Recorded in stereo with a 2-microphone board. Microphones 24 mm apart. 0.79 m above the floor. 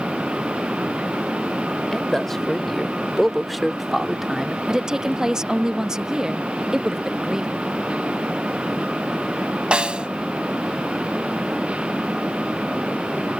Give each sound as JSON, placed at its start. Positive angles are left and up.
{"t": 1.9, "sound": "a man speaking", "side_deg": 15}
{"t": 4.7, "sound": "a woman speaking", "side_deg": -30}
{"t": 9.7, "sound": "a snare drum", "side_deg": -45}